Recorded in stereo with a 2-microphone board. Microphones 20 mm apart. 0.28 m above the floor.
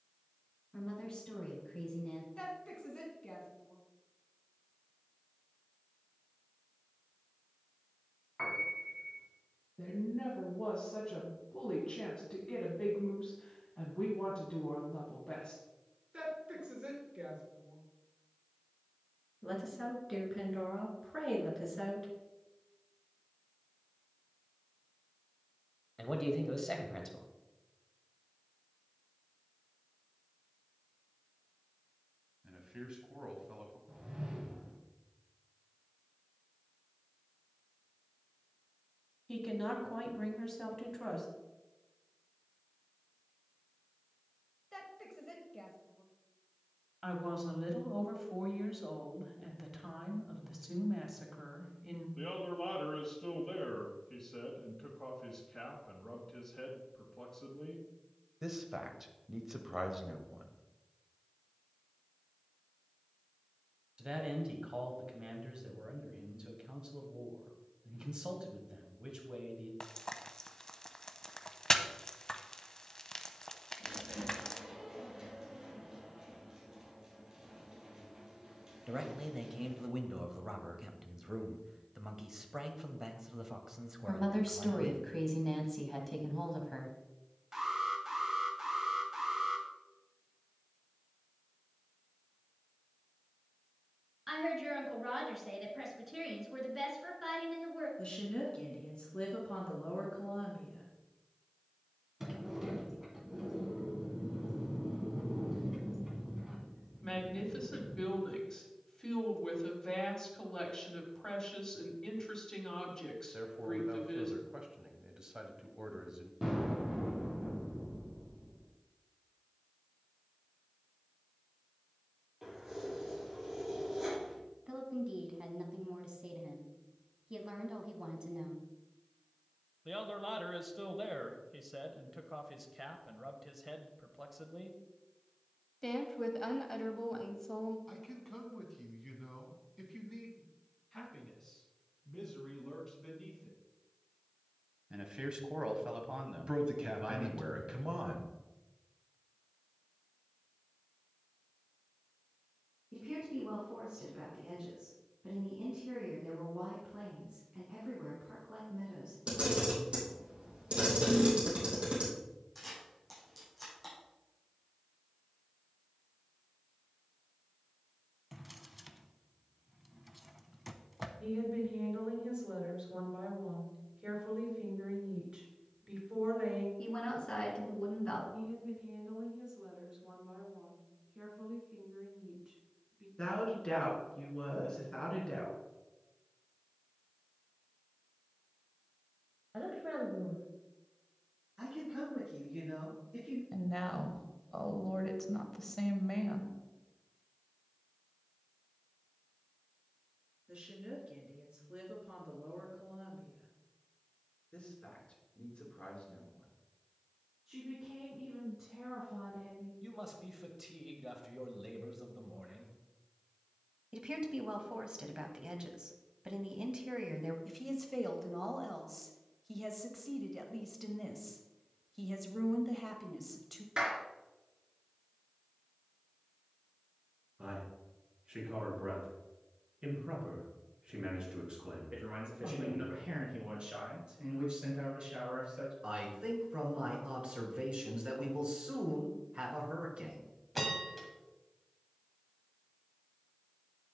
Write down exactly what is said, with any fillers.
Her mother's story of Crazy Nan That fixes it, get four. There never was such a bully chance to get a big moose, and we want to do our level best. That fixes it, gas four. Let us out, dear Pandora, pray let us out. And what do you think of the second principle? And a fierce quarrel fell upon He cannot quite bring herself to trust. That fixes it, gas four. I was a little over four years old at the time of the Sioux massacre in The other ladder is still there, he said, and took off his cap and rubbed his head perplexedly. This fact need surprise no one. To that end he called the commanders that were under him to a council of war, and consulted with them which way the Directly they came to the window of the robber captain's room, the monkey sprang from the backs of the fox and the squirrel. Her mother's story of Crazy Nancy had taken hold of her. I heard your Uncle Roger say that Presbyterians were the best for fighting in the world. The Chinook Indians live upon the lower Columbia. Magnificent buildings filled with a vast collection of precious and interesting objects. Therefore, greet without the further questioning, they decided to order a zoo. Philip indeed had nothing more to say to him. He had learned all he wanted to know. The other ladder is still there, he said, and took off his cap and rubbed his head perplexedly. Stamped with unutterable and soul. I can come with you, you know, if you need happiness. Misery lurks beneath it. And a fierce quarrel fell upon them. Throw the cap Violent. Anywhere, come on. It appeared to be well forested about the edges, but in the interior there were wide plains, and everywhere park-like meadows. He had been handling his letters one by one, carefully fingering each. Before laying, he went outside to the wooden balcony. He had been handling his letters one by one, carefully fingering each. Without a doubt, you was, without a doubt. I looked around the room. I can come with you, you know, if you... And now, oh Lord, it's not the same man. The Chinook Indians live upon the lower Columbia. This fact need surprise no one. She became even terrified at me. You must be fatigued after your labors of the morning. It appeared to be well forested about the edges, but in the interior there... If he has failed in all else, he has succeeded at least in this. He has ruined the happiness of two... I. She caught her breath. Improper, she managed to exclaim. It reminds the fisherman of a heron he once shot, and which sent out a shower of such... I think from my observations that we will soon have a hurricane.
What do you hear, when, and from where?
0.7 s a woman speaking: 30° left (ahead or behind), 3.5 m
2.4 s a woman speaking: 50° left (ahead or behind), 3 m
8.4 s a piano: 20° left (ahead or behind), 2.5 m
9.8 s a woman speaking: 40° left (ahead or behind), 2 m
16.1 s a woman speaking: 60° right (ahead or behind), 3.5 m
19.4 s a woman speaking: 5° right (ahead or behind), 3.5 m
26.0 s a man speaking: 20° left (ahead or behind), 1.1 m
32.4 s a man speaking: 45° right (ahead or behind), 1.8 m
33.9 s a whoosh: 50° right (ahead or behind), 2 m
39.3 s a woman speaking: 15° left (ahead or behind), 1.9 m
44.7 s a woman speaking: 20° left (ahead or behind), 1.5 m
47.0 s a woman speaking: 5° right (ahead or behind), 1.6 m
52.2 s a man speaking: 20° left (ahead or behind), 1.2 m
58.4 s a man speaking: 10° right (ahead or behind), 1.0 m
64.0 s a man speaking: 40° right (ahead or behind), 1.6 m
69.8 s frying: 35° left (ahead or behind), 0.6 m
73.8 s a squeak: 35° right (ahead or behind), 2.5 m
78.9 s a man speaking: 20° right (ahead or behind), 1.1 m
84.1 s a woman speaking: 15° left (ahead or behind), 1.8 m
87.5 s an alarm: 20° right (ahead or behind), 2 m
94.3 s a woman speaking: 10° right (ahead or behind), 3.5 m
98.0 s a woman speaking: 55° left (ahead or behind), 3 m
102.2 s a sliding door: 20° right (ahead or behind), 2 m
107.0 s a woman speaking: 35° left (ahead or behind), 1.8 m
113.3 s a man speaking: 35° right (ahead or behind), 1.3 m
116.4 s an explosion: 20° right (ahead or behind), 5 m
122.4 s keys jangling: 25° right (ahead or behind), 5 m
124.7 s a woman speaking: 50° right (ahead or behind), 1.6 m
129.8 s a man speaking: centre (ahead or behind), 0.9 m
135.8 s a woman speaking: 25° left (ahead or behind), 1.2 m
137.9 s a man speaking: centre (ahead or behind), 2 m
140.9 s a man speaking: 10° left (ahead or behind), 2.5 m
144.9 s a man speaking: 45° right (ahead or behind), 1.4 m
146.5 s a man speaking: 50° right (ahead or behind), 1.7 m
152.9 s a woman speaking: 40° right (ahead or behind), 3 m
159.3 s a camera shutter: 70° right (ahead or behind), 3.5 m
162.6 s a camera shutter: centre (ahead or behind), 5 m
168.3 s a drawer: centre (ahead or behind), 0.6 m
171.2 s a woman speaking: 50° right (ahead or behind), 3.5 m
176.8 s a woman speaking: 45° left (ahead or behind), 3 m
178.3 s a woman speaking: 35° right (ahead or behind), 2.5 m
183.2 s a woman speaking: 40° left (ahead or behind), 3.5 m
189.5 s a woman speaking: 30° right (ahead or behind), 1.6 m
191.6 s a man speaking: 45° right (ahead or behind), 5 m
193.5 s a woman speaking: 20° left (ahead or behind), 1.1 m
200.5 s a woman speaking: 75° right (ahead or behind), 3.5 m
204.5 s a man speaking: 65° left (ahead or behind), 3.5 m
207.5 s a woman speaking: 20° right (ahead or behind), 3 m
209.8 s a man speaking: 10° right (ahead or behind), 1.5 m
213.9 s a woman speaking: 40° right (ahead or behind), 1.4 m
217.4 s a woman speaking: 5° left (ahead or behind), 1.3 m
223.8 s a clap: 35° right (ahead or behind), 3.5 m
227.4 s a man speaking: 55° right (ahead or behind), 4.5 m
231.9 s a man speaking: 55° right (ahead or behind), 4 m
235.8 s a man speaking: 70° right (ahead or behind), 4 m
240.6 s a bell: 5° left (ahead or behind), 2 m